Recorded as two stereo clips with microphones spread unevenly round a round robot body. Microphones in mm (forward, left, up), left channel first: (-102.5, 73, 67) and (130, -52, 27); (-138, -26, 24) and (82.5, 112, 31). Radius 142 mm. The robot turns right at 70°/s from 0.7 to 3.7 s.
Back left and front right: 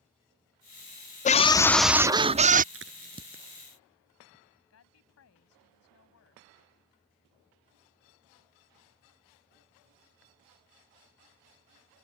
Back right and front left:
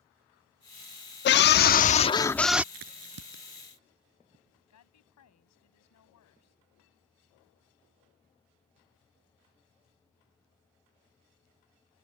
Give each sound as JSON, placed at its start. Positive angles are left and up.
{"t": 1.2, "sound": "a scream", "azimuth_deg": -150}
{"t": 2.7, "sound": "a crack", "azimuth_deg": 15}
{"t": 4.7, "sound": "a woman speaking", "azimuth_deg": -170}